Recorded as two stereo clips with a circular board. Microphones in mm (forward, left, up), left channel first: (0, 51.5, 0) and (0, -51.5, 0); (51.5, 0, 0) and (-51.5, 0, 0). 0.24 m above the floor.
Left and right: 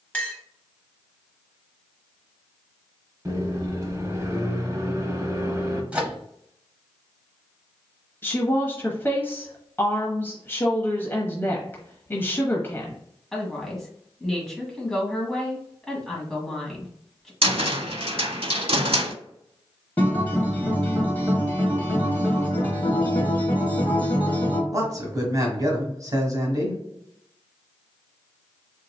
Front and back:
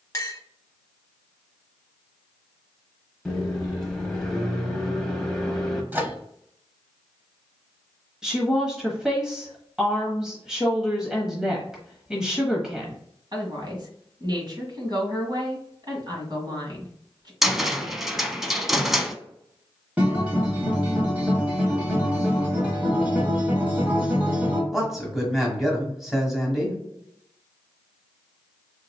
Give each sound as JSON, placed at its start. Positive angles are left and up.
{"t": 0.1, "sound": "a clink", "azimuth_deg": 20, "distance_m": 0.9}
{"t": 3.2, "sound": "a microwave", "azimuth_deg": -80, "distance_m": 0.9}
{"t": 5.9, "sound": "a microwave", "azimuth_deg": -145, "distance_m": 0.8}
{"t": 8.2, "sound": "a woman speaking", "azimuth_deg": 110, "distance_m": 1.0}
{"t": 13.3, "sound": "a woman speaking", "azimuth_deg": 175, "distance_m": 1.8}
{"t": 17.4, "sound": "a cupboard door", "azimuth_deg": -90, "distance_m": 0.5}
{"t": 20.0, "sound": "a guitar", "azimuth_deg": 130, "distance_m": 1.4}
{"t": 24.7, "sound": "a man speaking", "azimuth_deg": -95, "distance_m": 1.5}